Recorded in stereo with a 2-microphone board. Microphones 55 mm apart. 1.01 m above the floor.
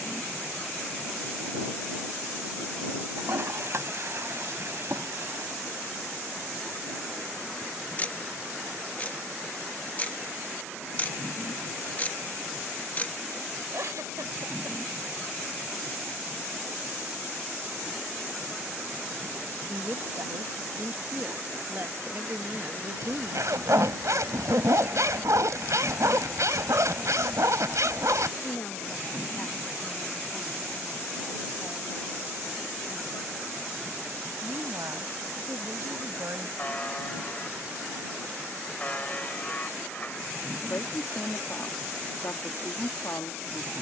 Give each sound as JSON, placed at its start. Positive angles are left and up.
{"t": 3.2, "sound": "a toilet flushing", "side_deg": -55}
{"t": 8.0, "sound": "ticking", "side_deg": 30}
{"t": 13.7, "sound": "a giggle", "side_deg": -70}
{"t": 19.7, "sound": "a woman speaking", "side_deg": -40}
{"t": 23.0, "sound": "a zipper", "side_deg": -70}
{"t": 28.4, "sound": "a woman speaking", "side_deg": 40}
{"t": 34.4, "sound": "a woman speaking", "side_deg": -60}
{"t": 36.6, "sound": "a buzzer", "side_deg": 30}
{"t": 40.7, "sound": "a woman speaking", "side_deg": 60}